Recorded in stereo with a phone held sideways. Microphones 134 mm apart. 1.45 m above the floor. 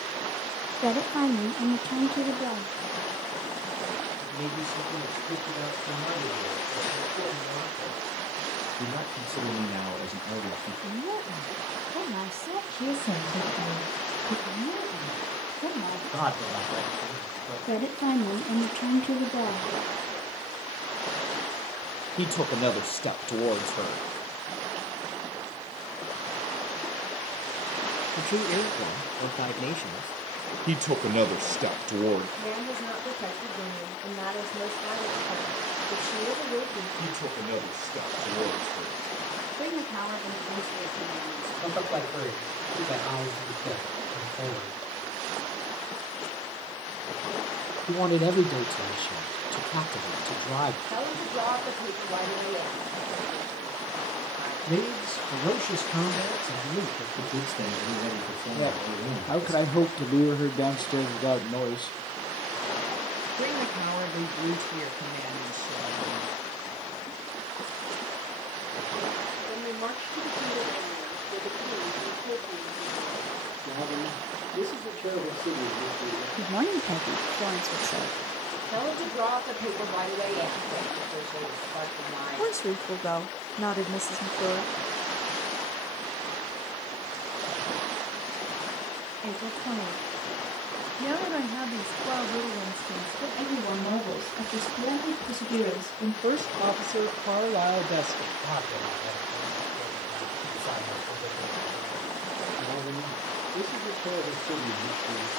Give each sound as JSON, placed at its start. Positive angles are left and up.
{"t": 0.8, "sound": "a woman speaking", "side_deg": 0, "distance_m": 0.7}
{"t": 4.2, "sound": "a man speaking", "side_deg": -80, "distance_m": 5.0}
{"t": 8.8, "sound": "a man speaking", "side_deg": -45, "distance_m": 1.5}
{"t": 10.8, "sound": "a woman speaking", "side_deg": -50, "distance_m": 1.2}
{"t": 12.7, "sound": "a woman speaking", "side_deg": 35, "distance_m": 2.0}
{"t": 14.4, "sound": "a woman speaking", "side_deg": 50, "distance_m": 1.8}
{"t": 16.1, "sound": "a man speaking", "side_deg": -5, "distance_m": 1.8}
{"t": 17.7, "sound": "a woman speaking", "side_deg": 80, "distance_m": 1.2}
{"t": 22.2, "sound": "a man speaking", "side_deg": 45, "distance_m": 0.8}
{"t": 28.2, "sound": "a man speaking", "side_deg": 75, "distance_m": 0.6}
{"t": 30.7, "sound": "a man speaking", "side_deg": -70, "distance_m": 0.8}
{"t": 32.4, "sound": "a woman speaking", "side_deg": 10, "distance_m": 2.5}
{"t": 37.0, "sound": "a man speaking", "side_deg": -65, "distance_m": 2.0}
{"t": 39.6, "sound": "a woman speaking", "side_deg": -20, "distance_m": 2.5}
{"t": 41.6, "sound": "a man speaking", "side_deg": -10, "distance_m": 4.0}
{"t": 47.9, "sound": "a man speaking", "side_deg": 40, "distance_m": 0.9}
{"t": 50.9, "sound": "a woman speaking", "side_deg": -30, "distance_m": 3.0}
{"t": 54.7, "sound": "a man speaking", "side_deg": 10, "distance_m": 1.2}
{"t": 57.2, "sound": "a man speaking", "side_deg": -75, "distance_m": 2.5}
{"t": 58.5, "sound": "a man speaking", "side_deg": 35, "distance_m": 0.8}
{"t": 63.4, "sound": "a woman speaking", "side_deg": -80, "distance_m": 1.3}
{"t": 69.5, "sound": "a woman speaking", "side_deg": -80, "distance_m": 4.5}
{"t": 73.7, "sound": "a man speaking", "side_deg": -80, "distance_m": 4.0}
{"t": 76.4, "sound": "a woman speaking", "side_deg": -25, "distance_m": 0.6}
{"t": 78.7, "sound": "a woman speaking", "side_deg": -45, "distance_m": 2.0}
{"t": 82.4, "sound": "a woman speaking", "side_deg": 20, "distance_m": 0.6}
{"t": 89.2, "sound": "a woman speaking", "side_deg": -15, "distance_m": 1.1}
{"t": 93.4, "sound": "a woman speaking", "side_deg": 75, "distance_m": 2.0}
{"t": 96.2, "sound": "a woman speaking", "side_deg": -70, "distance_m": 0.6}
{"t": 98.4, "sound": "a man speaking", "side_deg": -80, "distance_m": 5.0}
{"t": 102.6, "sound": "a man speaking", "side_deg": -65, "distance_m": 3.0}